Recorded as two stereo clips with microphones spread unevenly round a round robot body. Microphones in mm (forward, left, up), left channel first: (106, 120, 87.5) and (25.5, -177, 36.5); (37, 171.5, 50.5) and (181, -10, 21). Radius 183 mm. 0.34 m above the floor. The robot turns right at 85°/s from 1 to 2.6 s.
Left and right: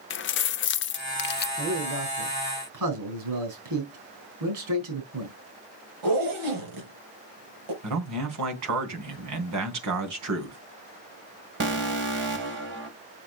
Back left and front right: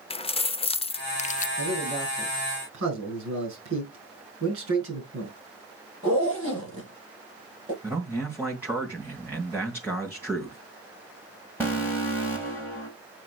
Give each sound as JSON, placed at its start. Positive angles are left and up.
{"t": 0.1, "sound": "keys jangling", "azimuth_deg": 75, "distance_m": 0.5}
{"t": 1.6, "sound": "a man speaking", "azimuth_deg": 180, "distance_m": 5.0}
{"t": 6.0, "sound": "a zipper", "azimuth_deg": -125, "distance_m": 5.5}
{"t": 7.8, "sound": "a man speaking", "azimuth_deg": -135, "distance_m": 3.0}
{"t": 11.6, "sound": "an alarm", "azimuth_deg": -145, "distance_m": 2.5}